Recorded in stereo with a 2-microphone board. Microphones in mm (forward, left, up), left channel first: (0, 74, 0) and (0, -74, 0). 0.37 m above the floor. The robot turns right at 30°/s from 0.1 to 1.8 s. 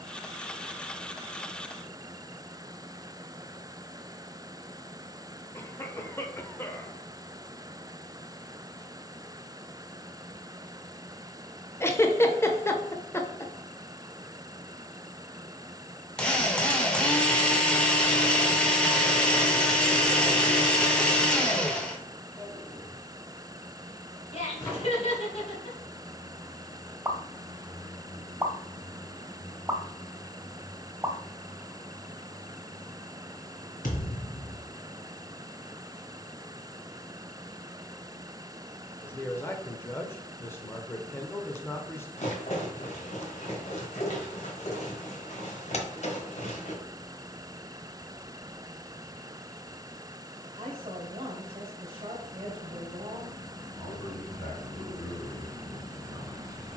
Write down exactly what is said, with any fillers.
As near as I can judge, Miss Margaret Kendall does not respond. I saw one test the sharp edge of a wall. Margaret is absolutely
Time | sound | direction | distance
5.5 | a cough | 20° left (ahead or behind) | 0.9 m
11.8 | a giggle | 20° left (ahead or behind) | 0.8 m
16.2 | a drill | 5° left (ahead or behind) | 1.3 m
22.4 | a drawer | 25° left (ahead or behind) | 3.5 m
24.3 | laughter | 45° left (ahead or behind) | 2 m
27.1 | a pop | 15° right (ahead or behind) | 0.8 m
33.8 | a thud | 75° left (ahead or behind) | 2.0 m
39.0 | a man speaking | 15° left (ahead or behind) | 0.8 m
42.2 | a rattle | 55° left (ahead or behind) | 2 m
45.7 | crumpling | 50° left (ahead or behind) | 1.2 m
50.6 | a woman speaking | 40° right (ahead or behind) | 2 m
53.8 | a man speaking | 25° left (ahead or behind) | 3.5 m